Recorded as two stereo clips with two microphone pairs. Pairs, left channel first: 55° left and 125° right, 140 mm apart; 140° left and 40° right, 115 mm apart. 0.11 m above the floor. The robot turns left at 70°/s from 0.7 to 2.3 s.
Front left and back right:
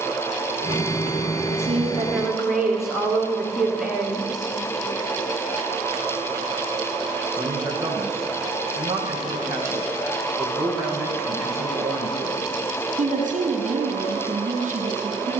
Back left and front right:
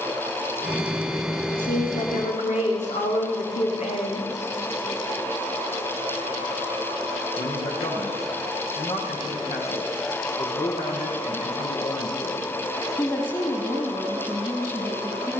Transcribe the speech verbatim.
Seems like there were graves all over the pit areas. Things are coming. Not to see cattle, but go down and see the orange. He had seen a man from whom she had suspected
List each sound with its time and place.
1.5 s a woman speaking: 160° right, 6 m; by 4.5 s 145° left, 6 m
7.4 s a man speaking: 160° left, 7.5 m
13.0 s a woman speaking: 155° right, 4.5 m